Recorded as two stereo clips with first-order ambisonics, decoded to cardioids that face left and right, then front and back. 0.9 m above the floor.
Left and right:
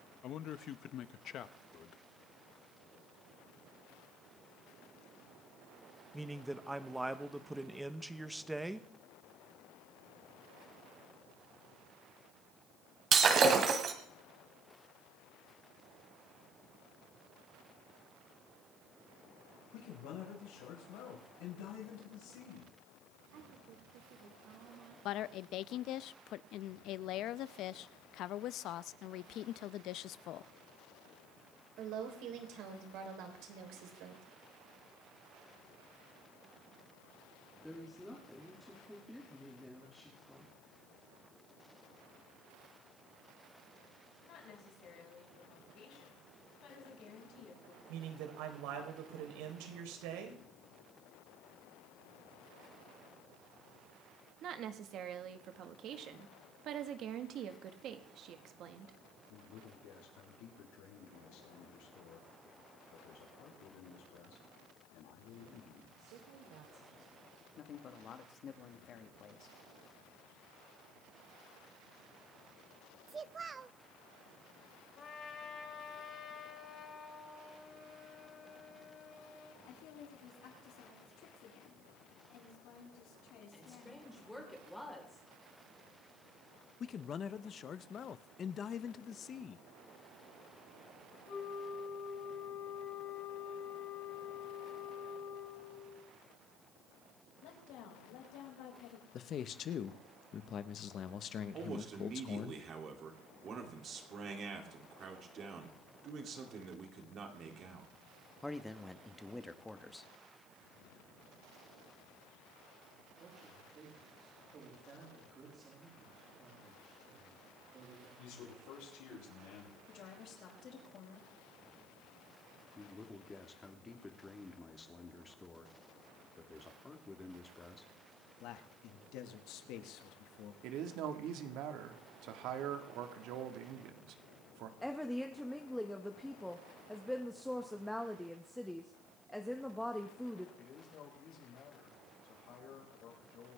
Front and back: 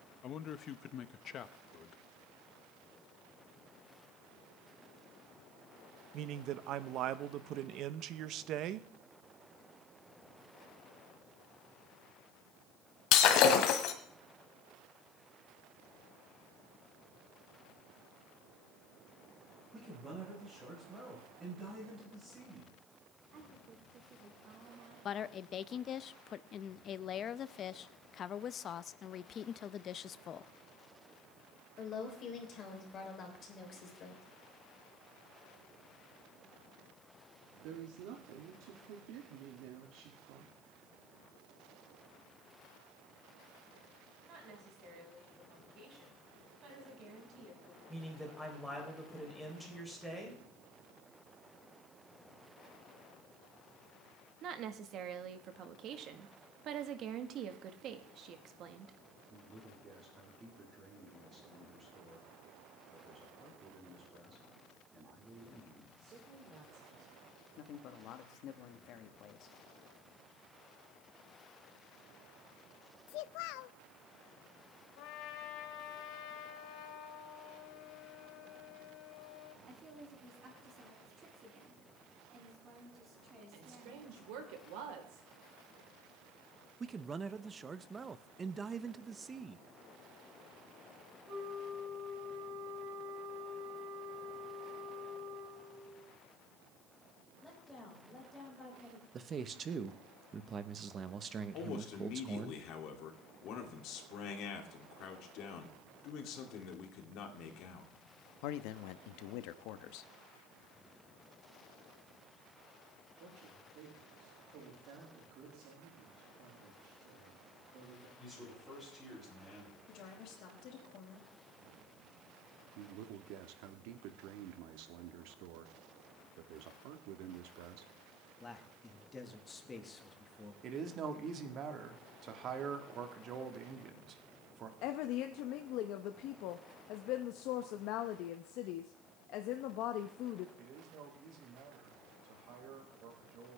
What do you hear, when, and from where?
0.2 s a man speaking: 45° left, 0.7 m
6.1 s a man speaking: 175° right, 0.7 m
13.1 s breaking glass: 30° right, 1.7 m
19.7 s a man speaking: 105° left, 4.5 m
23.3 s a woman speaking: 125° right, 2.5 m
25.1 s a woman speaking: 55° left, 0.5 m
31.8 s a woman speaking: 55° right, 3.5 m
37.6 s a woman speaking: straight behind, 2 m
44.2 s a woman speaking: 135° left, 6.5 m
47.9 s a man speaking: 85° right, 3.5 m
54.4 s a woman speaking: 135° right, 1.4 m
59.3 s a man speaking: 105° left, 7 m
66.0 s a man speaking: 115° right, 2.5 m
67.6 s a man speaking: 35° left, 1.4 m
73.1 s a child speaking: 20° right, 0.6 m
75.0 s a trumpet: 25° left, 2 m
79.7 s a woman speaking: 115° left, 8.5 m
83.5 s a woman speaking: straight behind, 4 m
86.8 s a man speaking: 125° left, 0.6 m
91.3 s a flute: 130° left, 3.5 m
97.4 s a woman speaking: 85° left, 5 m
99.1 s a man speaking: 125° left, 0.9 m
101.5 s a man speaking: 35° right, 2.5 m
108.4 s a man speaking: 5° left, 0.9 m
113.2 s a man speaking: 150° right, 6 m
118.2 s a man speaking: 95° left, 7 m
119.9 s a woman speaking: 40° left, 5 m
122.8 s a man speaking: 165° left, 1.5 m
128.4 s a man speaking: 70° left, 1.6 m
130.6 s a man speaking: 125° right, 1.7 m
134.8 s a woman speaking: straight ahead, 0.8 m
140.6 s a man speaking: 135° left, 4.5 m